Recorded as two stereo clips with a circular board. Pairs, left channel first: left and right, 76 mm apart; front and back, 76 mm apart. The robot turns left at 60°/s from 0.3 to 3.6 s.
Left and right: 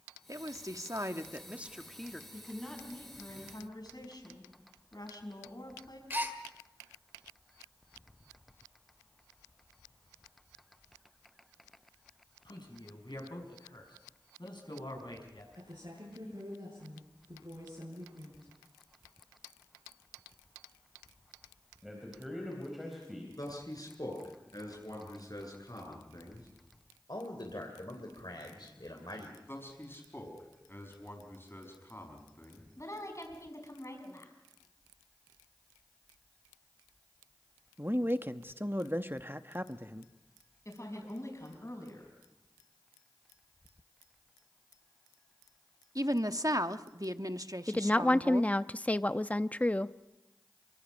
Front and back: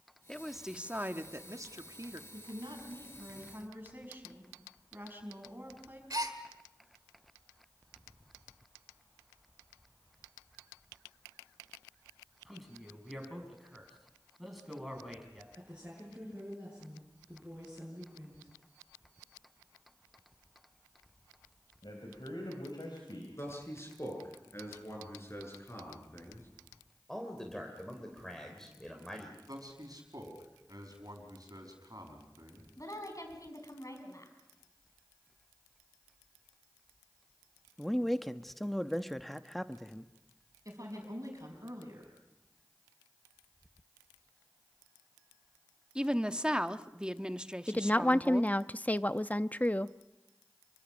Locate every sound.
0.3 s a woman speaking: 80° right, 1.3 m; by 2.2 s 165° left, 1.3 m
2.3 s a woman speaking: 165° right, 6 m; by 6.0 s 115° left, 6 m
6.1 s a gasp: 155° right, 2 m
12.4 s a man speaking: 90° left, 5 m
15.6 s a woman speaking: 105° right, 8 m
21.8 s a man speaking: straight ahead, 4.5 m
23.4 s a man speaking: 55° left, 8.5 m
27.1 s a man speaking: 85° left, 3 m
29.5 s a man speaking: 150° left, 5 m
32.8 s a woman speaking: 40° left, 4.5 m
37.8 s a man speaking: 85° right, 0.9 m
40.6 s a woman speaking: 140° left, 5.5 m
46.0 s a woman speaking: 105° right, 0.9 m
47.7 s a woman speaking: 40° left, 0.5 m